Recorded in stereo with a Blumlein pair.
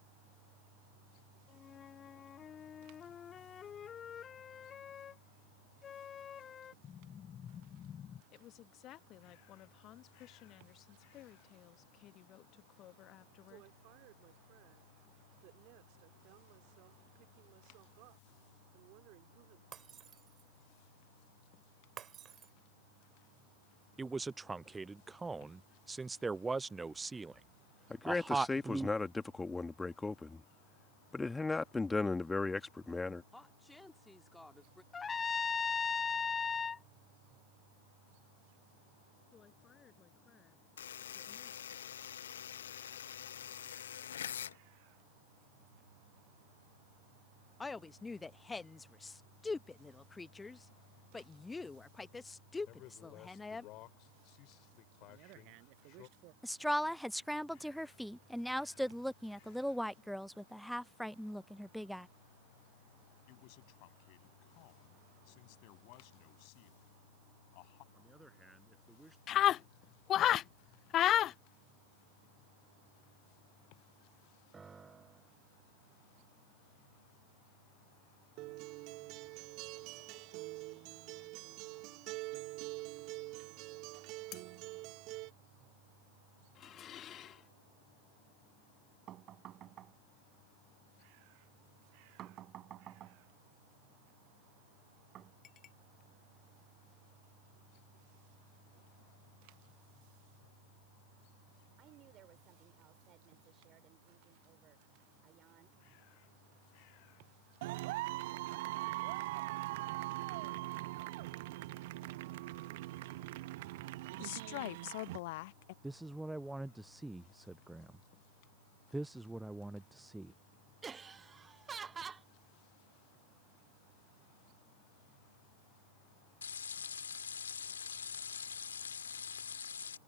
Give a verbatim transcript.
It was exactly like one of Hans Christian Andersen's fairy tales, Katie wrote to Clover afterward. So I fired my friend, but next I found myself picking myself up and wondering who had... It was a truncated cone, since there was no ceiling. I grant the safe was not a difficult one to break open, but it had not been done in a very expert manner. Hot chances got us. So I fired my friend. I always knew that hens were stupid little creatures, but you are quite the stupidest little hen I have. On the other hand, if they wished for... Estrella had scrambled to her feet and now stood looking at the little white girls with a half-frightened look in her big eye. It was a truncated cone, since there was no ceiling. On the other hand, if they wished... Ah! Wah! Ah! Stripes are black. This is what I wanted to see, said Graham. This is what I wanted to see.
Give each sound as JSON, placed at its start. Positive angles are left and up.
{"t": 1.5, "sound": "a flute", "azimuth_deg": 25}
{"t": 6.8, "sound": "an explosion", "azimuth_deg": 25}
{"t": 8.3, "sound": "a woman speaking", "azimuth_deg": 35}
{"t": 13.5, "sound": "a woman speaking", "azimuth_deg": -40}
{"t": 19.7, "sound": "breaking glass", "azimuth_deg": -25}
{"t": 24.0, "sound": "a man speaking", "azimuth_deg": -10}
{"t": 27.9, "sound": "a man speaking", "azimuth_deg": 10}
{"t": 33.3, "sound": "a woman speaking", "azimuth_deg": 5}
{"t": 34.9, "sound": "a trumpet", "azimuth_deg": 15}
{"t": 39.3, "sound": "a woman speaking", "azimuth_deg": 20}
{"t": 40.8, "sound": "a buzzer", "azimuth_deg": 65}
{"t": 45.5, "sound": "keys jangling", "azimuth_deg": -65}
{"t": 47.6, "sound": "a woman speaking", "azimuth_deg": 10}
{"t": 52.7, "sound": "a man speaking", "azimuth_deg": 40}
{"t": 55.1, "sound": "a man speaking", "azimuth_deg": -40}
{"t": 56.4, "sound": "a woman speaking", "azimuth_deg": 0}
{"t": 63.3, "sound": "a man speaking", "azimuth_deg": 45}
{"t": 67.9, "sound": "a man speaking", "azimuth_deg": -5}
{"t": 69.3, "sound": "a scream", "azimuth_deg": 30}
{"t": 74.5, "sound": "a piano", "azimuth_deg": -15}
{"t": 78.4, "sound": "a guitar", "azimuth_deg": -40}
{"t": 84.3, "sound": "cutlery clinking", "azimuth_deg": 35}
{"t": 86.5, "sound": "dishes clattering", "azimuth_deg": 30}
{"t": 89.1, "sound": "knocking", "azimuth_deg": -30}
{"t": 95.4, "sound": "a clink", "azimuth_deg": 30}
{"t": 101.8, "sound": "a woman speaking", "azimuth_deg": -35}
{"t": 107.6, "sound": "a clap", "azimuth_deg": -50}
{"t": 114.2, "sound": "a woman speaking", "azimuth_deg": 50}
{"t": 115.8, "sound": "a man speaking", "azimuth_deg": -5}
{"t": 120.8, "sound": "laughter", "azimuth_deg": -15}
{"t": 126.4, "sound": "frying", "azimuth_deg": 70}